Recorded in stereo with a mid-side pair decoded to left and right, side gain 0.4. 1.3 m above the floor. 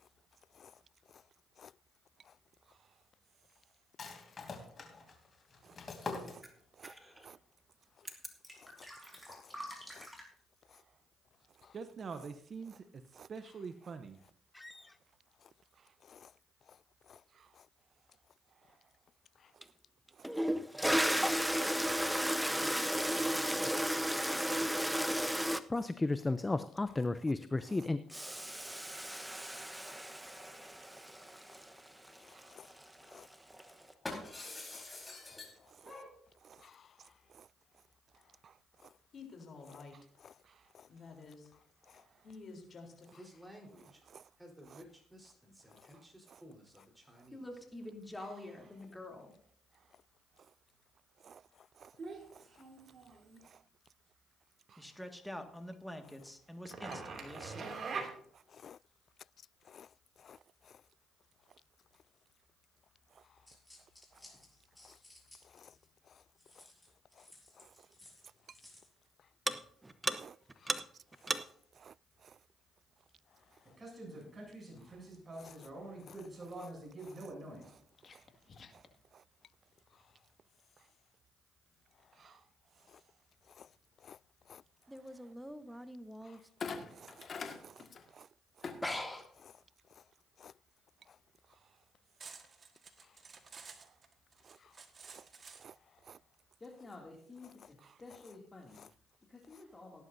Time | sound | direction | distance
4.0 | a rattle | 45° left | 3 m
6.4 | a camera shutter | 15° right | 1.9 m
8.4 | dripping | 5° right | 5 m
11.7 | a man speaking | 50° right | 0.8 m
14.5 | a squeak | 10° left | 0.8 m
19.6 | a toilet flushing | 5° right | 0.7 m
25.7 | a man speaking | 20° left | 0.5 m
28.1 | boiling | 10° right | 1.1 m
34.0 | breaking glass | 20° left | 4.5 m
39.1 | a woman speaking | 50° left | 3.5 m
43.2 | a man speaking | 15° right | 4 m
47.3 | a woman speaking | 15° left | 3 m
52.0 | a child speaking | 45° right | 4 m
54.8 | a man speaking | straight ahead | 1.9 m
56.6 | a zipper | 50° right | 2.5 m
63.5 | a dropped coin | 5° left | 6 m
69.5 | ticking | 20° right | 0.8 m
73.7 | a man speaking | 30° right | 8 m
78.0 | whispering | 45° left | 2 m
84.9 | a woman speaking | 5° right | 1.0 m
86.6 | a clunk | 50° left | 1.8 m
88.8 | breathing | 10° left | 1.7 m
92.2 | cutlery clinking | 45° right | 1.5 m
96.6 | a man speaking | 25° left | 2.5 m